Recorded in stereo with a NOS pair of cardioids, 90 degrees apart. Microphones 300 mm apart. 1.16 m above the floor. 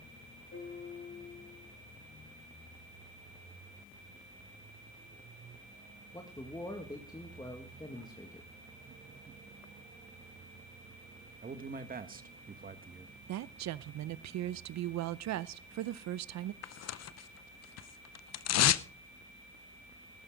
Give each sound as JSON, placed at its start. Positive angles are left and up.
{"t": 0.5, "sound": "a piano", "azimuth_deg": 50, "distance_m": 8.5}
{"t": 6.1, "sound": "a man speaking", "azimuth_deg": 15, "distance_m": 2.0}
{"t": 11.4, "sound": "a man speaking", "azimuth_deg": -30, "distance_m": 1.7}
{"t": 13.3, "sound": "a woman speaking", "azimuth_deg": -65, "distance_m": 0.6}
{"t": 16.6, "sound": "tearing paper", "azimuth_deg": 60, "distance_m": 0.7}